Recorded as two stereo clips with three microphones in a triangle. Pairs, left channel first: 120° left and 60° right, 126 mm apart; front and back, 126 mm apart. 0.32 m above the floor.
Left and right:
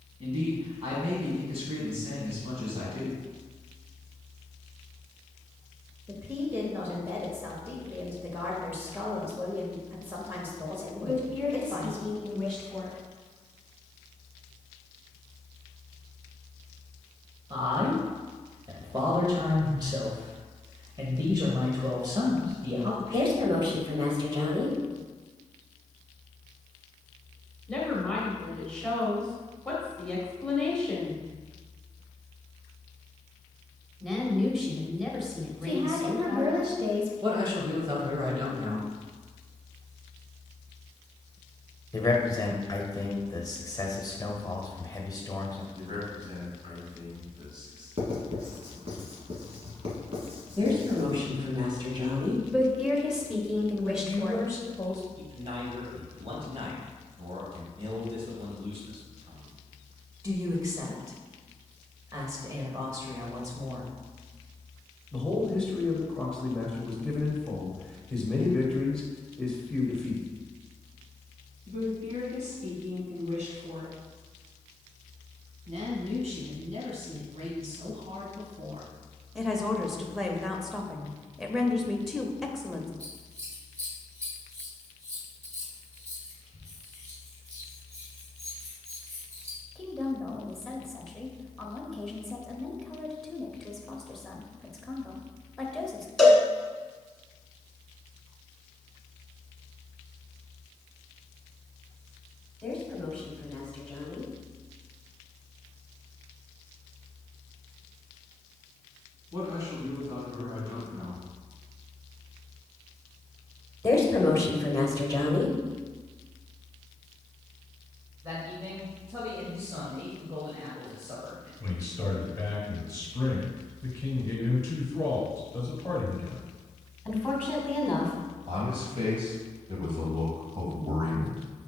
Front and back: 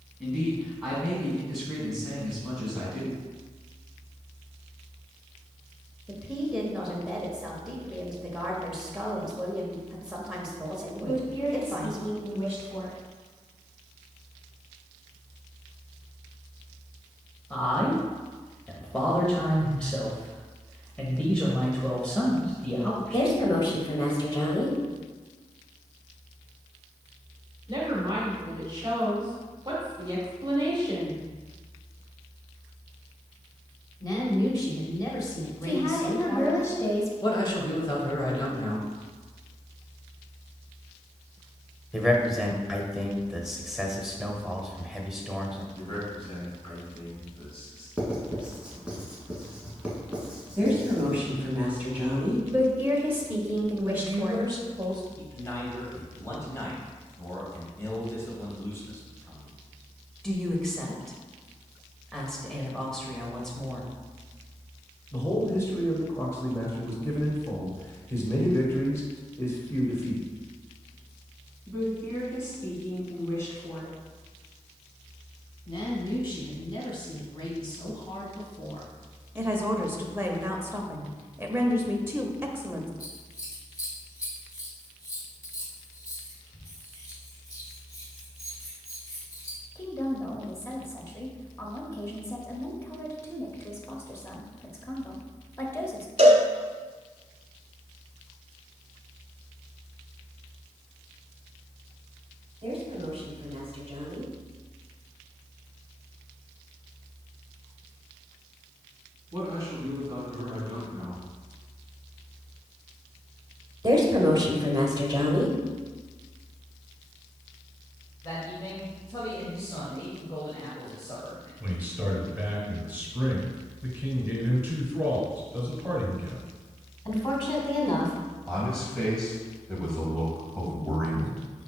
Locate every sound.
0.2 s a man speaking: 95° right, 2.5 m
6.1 s a woman speaking: 105° right, 1.3 m
11.0 s a woman speaking: 40° left, 1.9 m
17.5 s a man speaking: 75° right, 1.1 m
23.1 s a woman speaking: 35° right, 1.5 m
27.7 s a woman speaking: 160° right, 1.3 m
34.0 s a woman speaking: 30° left, 1.4 m
35.6 s a woman speaking: 55° right, 1.3 m
37.2 s a man speaking: 30° right, 1.3 m
41.9 s a man speaking: 95° left, 1.0 m
45.8 s a man speaking: 20° right, 2.5 m
48.0 s writing: 100° right, 1.4 m
50.6 s a woman speaking: 105° right, 2 m
52.5 s a woman speaking: 135° right, 1.1 m
53.9 s a woman speaking: 165° left, 1.3 m
55.2 s a man speaking: 60° right, 1.6 m
60.2 s a woman speaking: 80° right, 1.1 m
65.1 s a man speaking: 45° left, 1.3 m
71.7 s a woman speaking: 65° right, 3 m
75.7 s a woman speaking: 45° right, 1.9 m
79.3 s a woman speaking: 145° right, 0.9 m
83.0 s scissors: 25° right, 1.6 m
89.8 s a woman speaking: 35° left, 1.0 m
96.2 s a cowbell: 150° right, 1.1 m
102.6 s a woman speaking: 160° right, 1.8 m
109.3 s a man speaking: 120° right, 2.5 m
113.8 s a woman speaking: 160° left, 1.1 m
118.2 s a man speaking: 25° right, 1.5 m
121.6 s a man speaking: 125° left, 1.4 m
127.0 s a woman speaking: 45° left, 1.8 m
128.5 s a man speaking: 80° right, 2 m